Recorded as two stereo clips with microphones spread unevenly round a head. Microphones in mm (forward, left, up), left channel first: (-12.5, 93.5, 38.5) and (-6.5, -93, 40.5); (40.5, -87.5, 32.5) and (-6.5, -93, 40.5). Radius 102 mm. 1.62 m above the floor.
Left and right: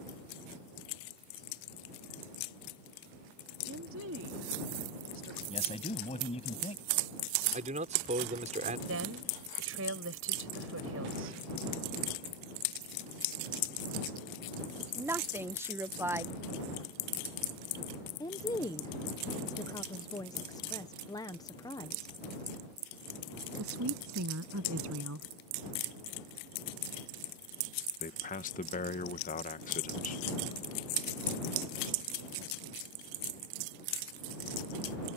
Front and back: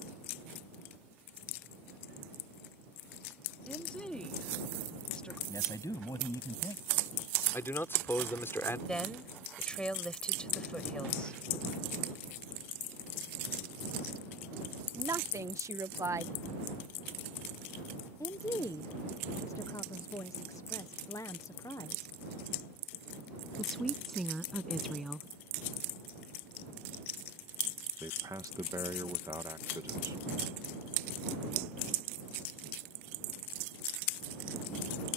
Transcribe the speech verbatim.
Indeed. Mister Yes, I do. More than you can think. I do not suppose that Mister Ad... Then the trail lifted to the foothills. Nothing, she replied. Indeed. Mister Copper's voice expressed bland surprise. The sweet singer of Israel. They passed the barrier without accident.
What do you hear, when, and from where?
3.7 s a woman speaking: 65° right
5.5 s a man speaking: 30° left
7.5 s a man speaking: 30° right
8.9 s a woman speaking: 65° right
14.9 s a woman speaking: 165° right
18.2 s a woman speaking: 20° left
23.6 s a woman speaking: 80° right
28.0 s a man speaking: 140° left